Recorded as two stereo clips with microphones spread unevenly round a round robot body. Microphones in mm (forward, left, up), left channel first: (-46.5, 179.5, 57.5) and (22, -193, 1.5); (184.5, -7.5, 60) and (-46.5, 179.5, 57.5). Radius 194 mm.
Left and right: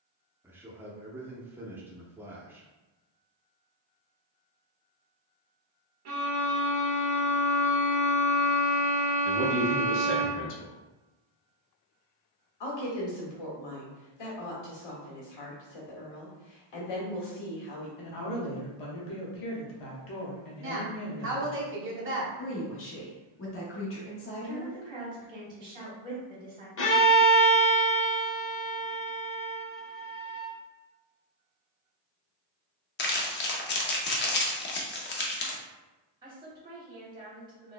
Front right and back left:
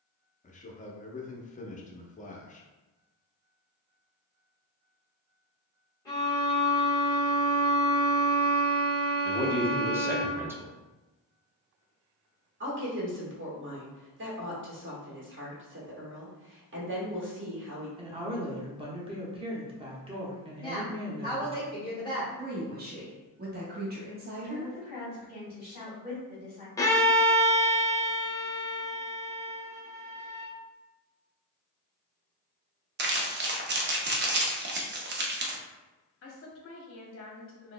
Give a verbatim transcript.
I shall have everything finished in a flash. And what do you think of the second principle? "I'll give him some port wine. That ought to soften his heart," said the Earl, "and then we'll see how he—" An hour later Bunderby appeared at the back door and every Now, man how will they figure the bet? Free was she, with that creature inside All her? the crowds began to shout with the disciples. I slipped my hand down into the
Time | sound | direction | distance
0.4 | a man speaking | 25° right | 0.6 m
6.0 | a violin | 115° right | 1.0 m
9.2 | a man speaking | 70° left | 0.7 m
12.6 | a woman speaking | 100° left | 1.5 m
18.0 | a woman speaking | 70° left | 1.0 m
20.6 | a woman speaking | 110° right | 0.9 m
22.4 | a woman speaking | 140° left | 0.7 m
24.5 | a woman speaking | 140° right | 2.0 m
26.8 | a violin | 40° left | 0.6 m
33.0 | crumpling | 160° left | 0.6 m
36.2 | a woman speaking | 15° right | 0.8 m